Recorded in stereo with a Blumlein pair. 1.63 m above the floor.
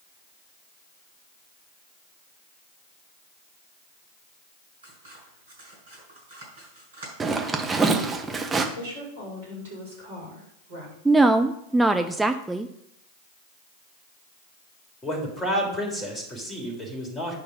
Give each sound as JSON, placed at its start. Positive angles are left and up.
{"t": 4.8, "sound": "scissors", "azimuth_deg": -70, "distance_m": 4.5}
{"t": 7.2, "sound": "a zipper", "azimuth_deg": -15, "distance_m": 1.1}
{"t": 8.8, "sound": "a woman speaking", "azimuth_deg": -65, "distance_m": 5.5}
{"t": 11.1, "sound": "a woman speaking", "azimuth_deg": -5, "distance_m": 0.5}
{"t": 15.0, "sound": "a man speaking", "azimuth_deg": 10, "distance_m": 3.5}